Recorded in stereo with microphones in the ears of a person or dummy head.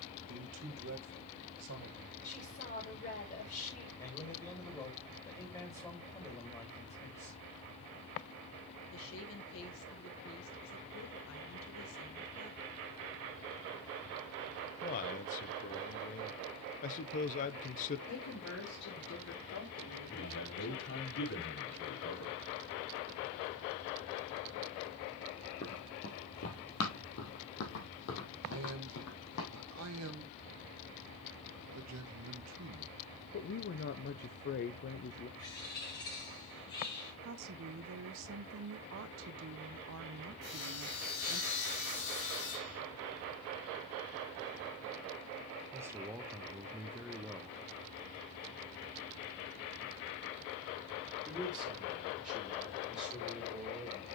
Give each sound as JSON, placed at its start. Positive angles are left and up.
{"t": 0.3, "sound": "a man speaking", "side_deg": -80, "distance_m": 1.8}
{"t": 2.2, "sound": "a woman speaking", "side_deg": 45, "distance_m": 5.0}
{"t": 4.0, "sound": "a man speaking", "side_deg": 20, "distance_m": 2.5}
{"t": 8.9, "sound": "a woman speaking", "side_deg": 70, "distance_m": 1.7}
{"t": 14.8, "sound": "a man speaking", "side_deg": 45, "distance_m": 0.8}
{"t": 18.1, "sound": "a woman speaking", "side_deg": 70, "distance_m": 3.0}
{"t": 20.1, "sound": "a man speaking", "side_deg": 65, "distance_m": 4.0}
{"t": 25.6, "sound": "running footsteps", "side_deg": 25, "distance_m": 1.5}
{"t": 28.4, "sound": "a man speaking", "side_deg": -80, "distance_m": 1.2}
{"t": 33.3, "sound": "a woman speaking", "side_deg": 50, "distance_m": 0.7}
{"t": 35.4, "sound": "a bird", "side_deg": 20, "distance_m": 1.6}
{"t": 37.2, "sound": "a woman speaking", "side_deg": -65, "distance_m": 0.6}
{"t": 40.4, "sound": "sawing", "side_deg": 70, "distance_m": 3.5}
{"t": 45.7, "sound": "a man speaking", "side_deg": -10, "distance_m": 0.6}
{"t": 51.2, "sound": "a man speaking", "side_deg": -5, "distance_m": 3.0}